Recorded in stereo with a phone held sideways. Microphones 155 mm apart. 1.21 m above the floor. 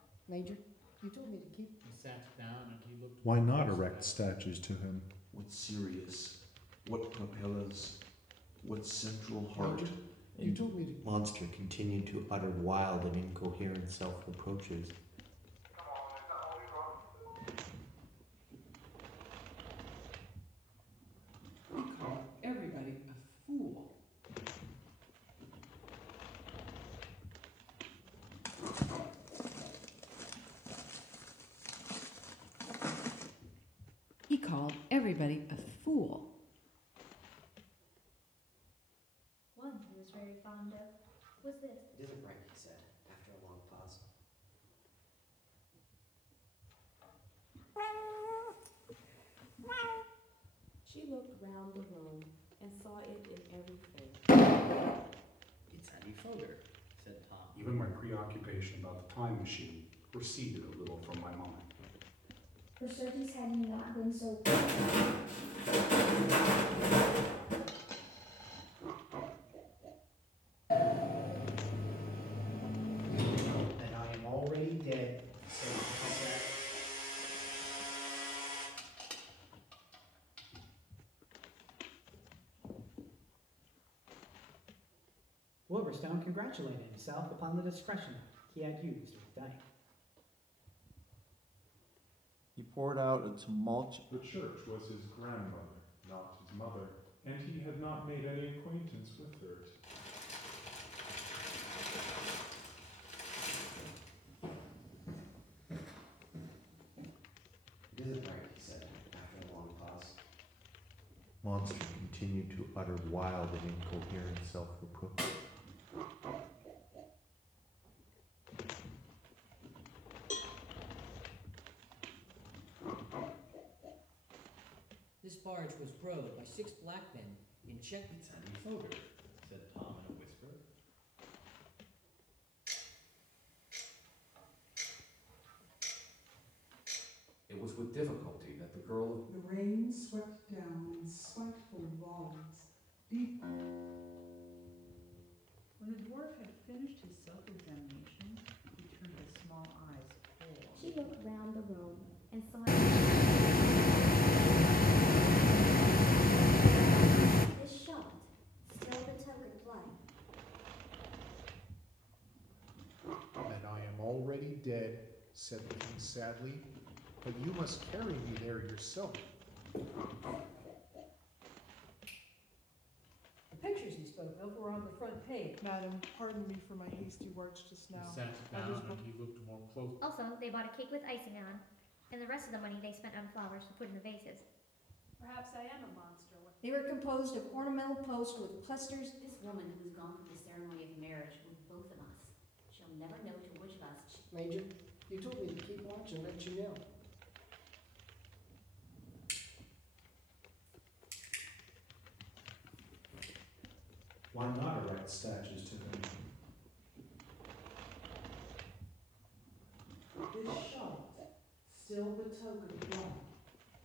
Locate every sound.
0.3 s a man speaking: 65° left (ahead or behind), 0.5 m; by 1.7 s 70° left (ahead or behind), 1.3 m
1.8 s a man speaking: 75° right (ahead or behind), 2 m
3.2 s a man speaking: 65° left (ahead or behind), 0.6 m
5.3 s a man speaking: 20° left (ahead or behind), 1.4 m
9.6 s a man speaking: 65° left (ahead or behind), 1.2 m
11.0 s a man speaking: 45° right (ahead or behind), 1.1 m
15.7 s a man speaking: 50° left (ahead or behind), 4.5 m
21.8 s a woman speaking: 55° right (ahead or behind), 2 m
28.4 s a drawer: 15° left (ahead or behind), 0.5 m
34.3 s a woman speaking: 50° left (ahead or behind), 0.6 m
39.6 s a woman speaking: 40° left (ahead or behind), 2.5 m
41.9 s a man speaking: 50° left (ahead or behind), 3 m
47.8 s a cat meowing: 15° left (ahead or behind), 0.5 m
50.9 s a woman speaking: 35° left (ahead or behind), 1.7 m
54.3 s an explosion: 65° left (ahead or behind), 0.8 m
55.7 s a man speaking: 85° right, 1.5 m
57.5 s a man speaking: 15° right (ahead or behind), 3 m
62.8 s a woman speaking: 45° left (ahead or behind), 5 m
64.5 s a rattle: 55° left (ahead or behind), 1.8 m
67.7 s a dropped coin: 20° left (ahead or behind), 1.5 m
70.7 s a sliding door: 75° left (ahead or behind), 1.1 m
73.8 s a man speaking: 30° left (ahead or behind), 4.5 m
75.4 s a blender: 60° left (ahead or behind), 4 m
78.8 s crushing: 10° left (ahead or behind), 1.3 m
85.7 s a man speaking: 45° right (ahead or behind), 1.2 m
92.6 s a man speaking: 30° right (ahead or behind), 0.5 m
94.1 s a man speaking: 50° left (ahead or behind), 1.7 m
99.8 s crumpling: 50° left (ahead or behind), 1.8 m
103.8 s footsteps: 45° left (ahead or behind), 2.5 m; by 107.1 s 40° right (ahead or behind), 1.5 m
107.9 s a man speaking: 45° left (ahead or behind), 3 m
111.4 s a man speaking: 10° left (ahead or behind), 0.9 m
115.2 s a snare drum: centre (ahead or behind), 4 m
120.3 s a cowbell: 55° left (ahead or behind), 0.5 m
125.2 s a man speaking: 65° right (ahead or behind), 1.3 m
128.1 s a man speaking: 60° right (ahead or behind), 1.6 m
132.7 s ticking: 75° right (ahead or behind), 2.5 m
137.5 s a man speaking: 20° left (ahead or behind), 5 m
139.3 s a woman speaking: 35° left (ahead or behind), 4.5 m
143.4 s a guitar: 20° left (ahead or behind), 4 m
145.8 s a woman speaking: 85° left, 3 m
150.8 s a woman speaking: 15° right (ahead or behind), 1.1 m
152.7 s a hiss: 70° left (ahead or behind), 0.6 m
157.6 s a woman speaking: 25° left (ahead or behind), 3.5 m
163.5 s a man speaking: 25° right (ahead or behind), 1.2 m
169.7 s a finger snap: 75° left (ahead or behind), 3 m
173.5 s a woman speaking: 35° left (ahead or behind), 2.5 m
175.6 s a woman speaking: 40° left (ahead or behind), 1.0 m
177.9 s a man speaking: 65° left (ahead or behind), 2 m
180.0 s a woman speaking: 70° left (ahead or behind), 1.0 m
185.2 s a woman speaking: 10° left (ahead or behind), 3 m
186.6 s a woman speaking: 45° left (ahead or behind), 1.7 m
189.2 s a woman speaking: 40° left (ahead or behind), 5 m
194.3 s a man speaking: 5° left (ahead or behind), 3.5 m
199.3 s a crack: 15° right (ahead or behind), 3 m
204.3 s a man speaking: 45° left (ahead or behind), 4 m
210.3 s a woman speaking: 25° left (ahead or behind), 4.5 m